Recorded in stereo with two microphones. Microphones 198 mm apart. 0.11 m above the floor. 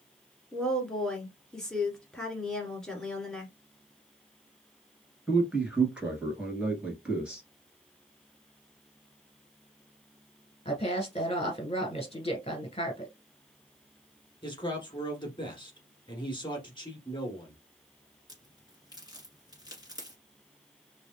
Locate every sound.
0.5 s a woman speaking: 5° left (ahead or behind), 1.3 m
5.3 s a man speaking: 5° right (ahead or behind), 1.8 m
10.7 s a woman speaking: 30° left (ahead or behind), 1.5 m
14.4 s a man speaking: 25° left (ahead or behind), 1.2 m
18.3 s a crack: 20° right (ahead or behind), 1.6 m